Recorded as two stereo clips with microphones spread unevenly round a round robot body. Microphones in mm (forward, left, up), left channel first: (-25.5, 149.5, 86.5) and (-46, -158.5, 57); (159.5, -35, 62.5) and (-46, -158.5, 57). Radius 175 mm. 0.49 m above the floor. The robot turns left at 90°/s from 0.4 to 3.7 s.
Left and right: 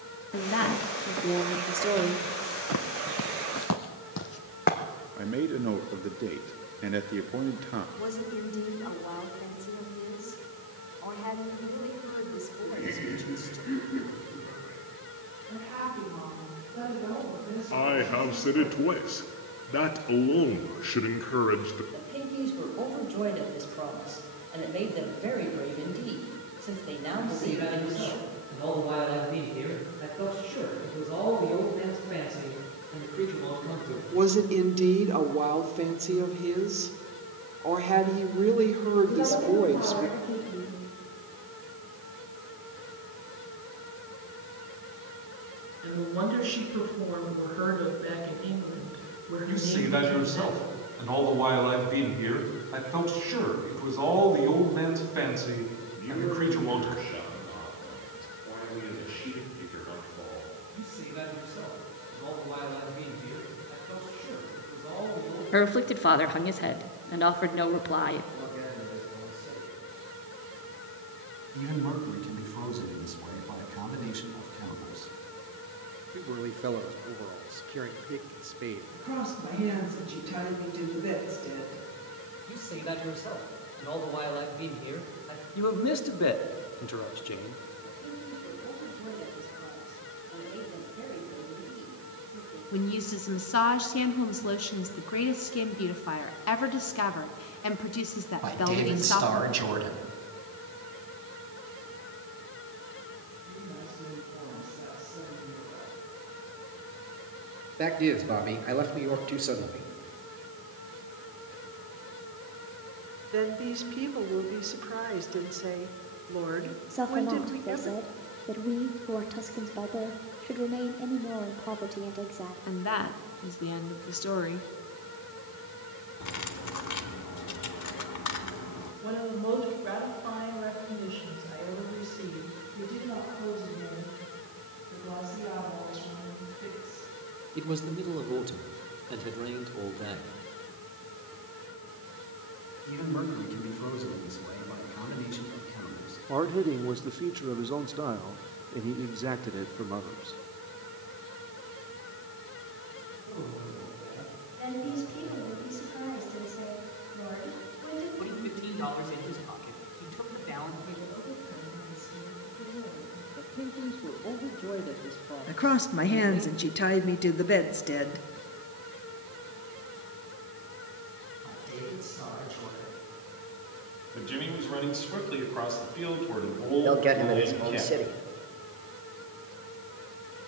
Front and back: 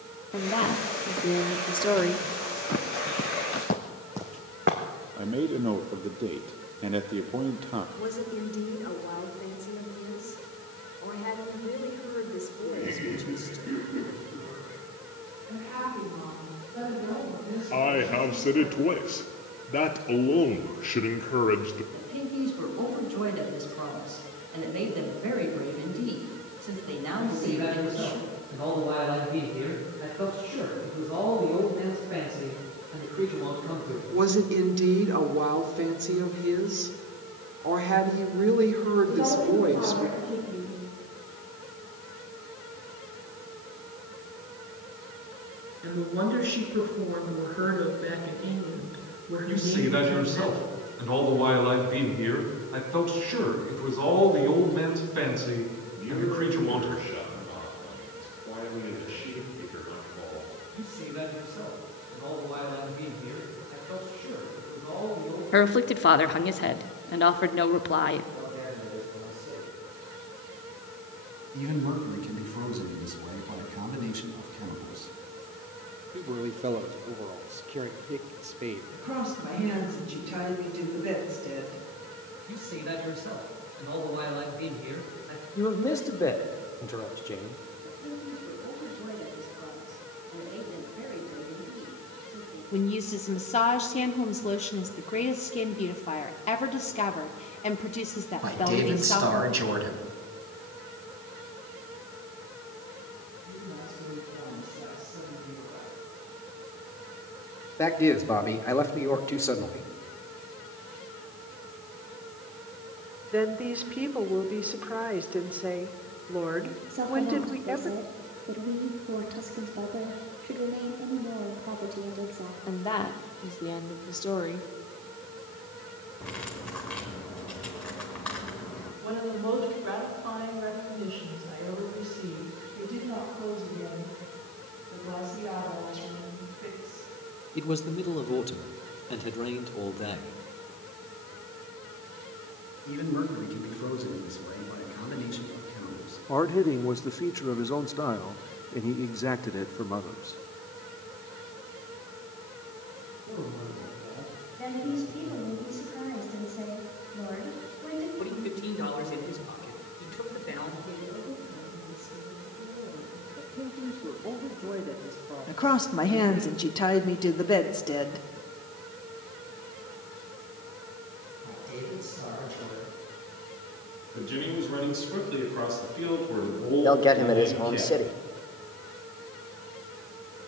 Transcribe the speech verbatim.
And that is the end of the story. I made a note of the date, and at the appointed time. Was it indeed a wild fancy of his? Or had he really heard this voice which was too good to be heard? Unhappy Mom, let alone this. I have said it twice. That alone should encourage the... The Pinkies were overjoyed at this promise, and it made them very brave indeed, since they now believed it was so. And all the while I've been here, I felt sure it was all the old man's fancy, and the creature won't come to it. Was it indeed a wild fancy of his? Or had he really heard this voice? And the wonders she performed were heard of back in England, where you say that yourself. And all the while I've been here, I felt sure it was all the old man's fancy, and the creature won't hurt. Her afflicted father hung his head and offered no reply. Even mercury can be frozen in this way by a combination of chemicals. Two burly fellows in overalls, carrying a pick and spade. I crossed my hands and she tied me to the bedstead. You say that yourself, and all the while I've been here, I... You have missed a bed, interrupts Jane. When used as a massage, Sandholm's lotion is the greatest skin beautifier ever discovered and produces that by David Starr Jordan. Fact is, Bobby, I left New York too suddenly. Then these people will be surprised and say, Lord, when did we ever... that we, who are Tuscans by birth, should remain any more in poverty and exile. And that is the end of the story. One of the most gratifying recognitions I ever received, it did not close again. The glassy eyeballs remained fixed. It was the middle of autumn, and had rained all day. Even mercury can be frozen in this way by a combination of chemicals. Hard-hitting was the feature of his own style, and he exacted it from others. And these people will be surprised and say, Lord, when did... Putting fifteen dollars in his pocket, he took the down and the Pinkies were overjoyed at his fall. I crossed my hands and she tied me to the bedstead. By David Starr Jordan. But Jimmy was running swiftly across the field toward an old... They'll get him in his own city.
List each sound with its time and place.
0.3 s a woman speaking: 95° left, 1.0 m; by 2.3 s 70° right, 1.0 m
2.7 s footsteps: 100° left, 1.2 m; by 4.8 s 145° left, 1.5 m
5.2 s a man speaking: 100° right, 0.8 m
8.0 s a woman speaking: 75° left, 1.9 m
12.6 s laughter: 145° left, 6 m
15.5 s a woman speaking: 120° right, 10 m
17.7 s a man speaking: 65° left, 0.8 m
21.9 s a woman speaking: 160° right, 3.5 m
27.2 s a man speaking: 160° right, 6.5 m
34.1 s a woman speaking: 150° right, 1.7 m
39.1 s a woman speaking: 145° left, 3 m
45.8 s a woman speaking: 110° right, 6.5 m
49.5 s a man speaking: 175° right, 4.5 m
56.0 s a man speaking: 150° left, 6 m
60.7 s a man speaking: 165° right, 4.5 m
65.5 s a woman speaking: 40° left, 0.9 m
68.3 s a man speaking: 155° right, 8.5 m
71.5 s a man speaking: 95° right, 3.5 m
76.1 s a man speaking: 100° right, 1.2 m
78.9 s a woman speaking: 165° right, 8 m
82.5 s a man speaking: 160° left, 2.5 m
85.5 s a man speaking: 105° left, 1.1 m
87.8 s a woman speaking: 165° right, 6.5 m
92.7 s a woman speaking: 80° left, 0.8 m
98.4 s a man speaking: 125° right, 3.5 m
103.4 s a woman speaking: 150° right, 7.5 m
107.8 s a man speaking: 45° right, 1.7 m
113.3 s a woman speaking: 65° right, 1.4 m
116.9 s a woman speaking: straight behind, 1.0 m
122.7 s a woman speaking: 100° left, 0.9 m
126.2 s cutlery clinking: 115° left, 1.0 m
129.0 s a woman speaking: 140° right, 3 m
132.8 s a woman speaking: 165° right, 9 m
137.6 s a man speaking: 30° right, 1.4 m
142.8 s a man speaking: 65° left, 2 m
146.3 s a man speaking: 40° right, 0.8 m
153.2 s a man speaking: 150° right, 9.5 m
154.6 s a woman speaking: 120° left, 4.5 m
158.2 s a man speaking: 70° left, 2 m
160.8 s a woman speaking: 150° left, 3.5 m
163.4 s a woman speaking: 150° left, 1.4 m
165.5 s a woman speaking: 85° left, 0.8 m
171.4 s a man speaking: 110° right, 5 m
174.2 s a man speaking: 175° left, 4.5 m
176.8 s a man speaking: 40° right, 1.5 m